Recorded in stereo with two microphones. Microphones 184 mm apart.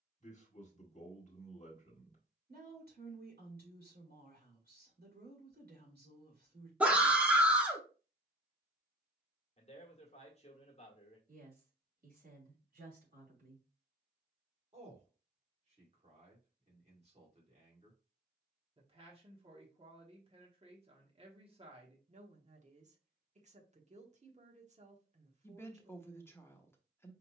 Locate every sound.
0.2 s a man speaking: 40° left (ahead or behind), 1.6 m
2.5 s a woman speaking: 60° right (ahead or behind), 2 m
6.8 s a scream: 5° right (ahead or behind), 0.8 m
9.6 s a man speaking: 35° left (ahead or behind), 1.6 m
11.3 s a woman speaking: 50° right (ahead or behind), 2.5 m
14.7 s a man speaking: 35° right (ahead or behind), 1.8 m
18.8 s a man speaking: 30° right (ahead or behind), 1.1 m
22.1 s a woman speaking: 40° right (ahead or behind), 1.0 m
25.4 s a woman speaking: 10° left (ahead or behind), 0.8 m